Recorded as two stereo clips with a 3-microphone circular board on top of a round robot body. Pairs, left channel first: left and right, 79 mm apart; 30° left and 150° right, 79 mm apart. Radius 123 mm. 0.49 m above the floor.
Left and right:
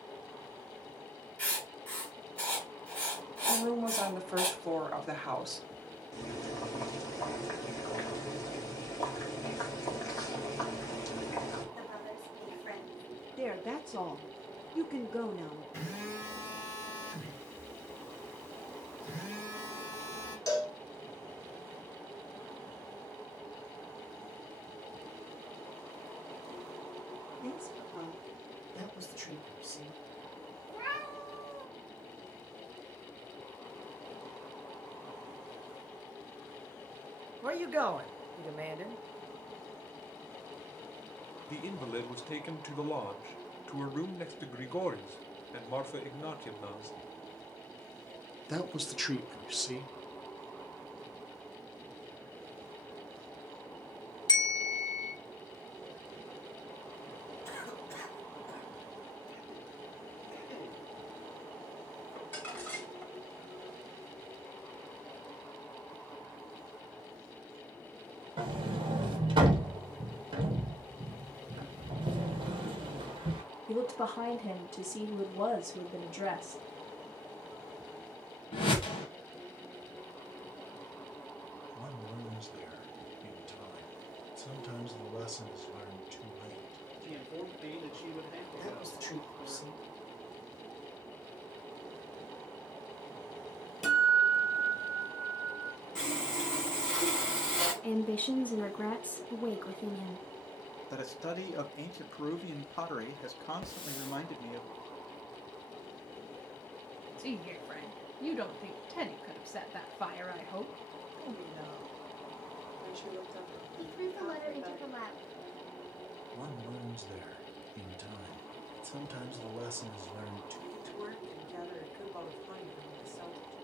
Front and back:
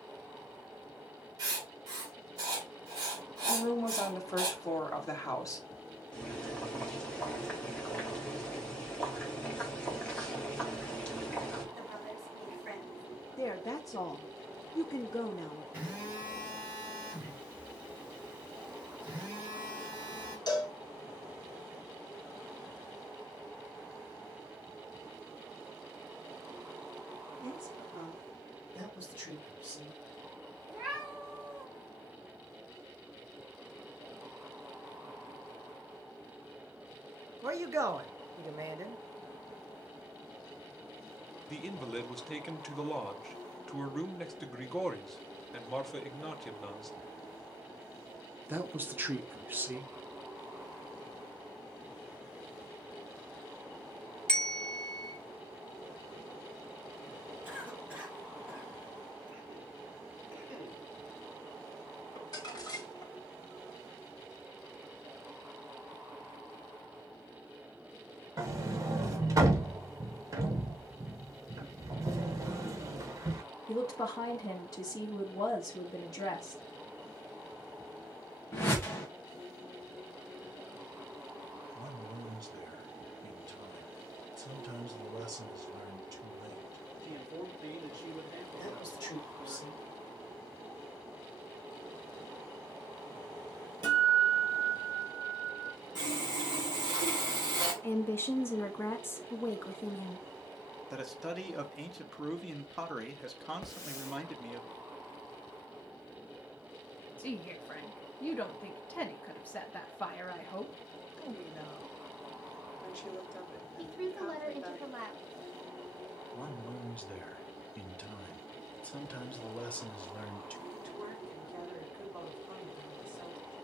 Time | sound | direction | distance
1.4 | writing | 165° left | 1.8 m
3.5 | a woman speaking | straight ahead | 1.3 m
6.1 | boiling | 100° left | 1.6 m
11.8 | a woman speaking | 125° left | 2 m
13.4 | a woman speaking | 20° left | 0.8 m
15.7 | a phone buzzing | 145° left | 4 m
20.5 | a cowbell | 55° left | 1.3 m
27.4 | a woman speaking | 155° left | 4 m
28.7 | a man speaking | 150° left | 4 m
30.7 | a cat meowing | 135° left | 1.9 m
37.4 | a man speaking | 140° right | 0.8 m
41.5 | a man speaking | 115° left | 1.0 m
48.5 | a man speaking | 175° right | 1.0 m
54.3 | a bell | 110° left | 1.8 m
57.5 | a cough | 145° left | 3.5 m
62.1 | crumpling | 30° left | 1.6 m
68.4 | a sliding door | 100° right | 0.5 m
73.7 | a woman speaking | 50° left | 1.1 m
78.5 | a whoosh | 95° left | 0.6 m
81.8 | a man speaking | 175° left | 3 m
87.0 | a man speaking | 175° left | 1.6 m
88.6 | a man speaking | 50° left | 1.6 m
93.8 | a guitar | 175° left | 3.5 m
96.0 | sawing | 170° left | 3 m
97.8 | a woman speaking | 40° left | 0.8 m
100.9 | a man speaking | 125° left | 1.0 m
103.6 | a hiss | 85° left | 0.7 m
107.2 | a woman speaking | 50° left | 0.9 m
111.2 | a woman speaking | 35° right | 1.4 m
113.8 | a woman speaking | 130° left | 1.9 m
116.3 | a man speaking | 40° right | 1.1 m
120.7 | a woman speaking | 145° left | 3.5 m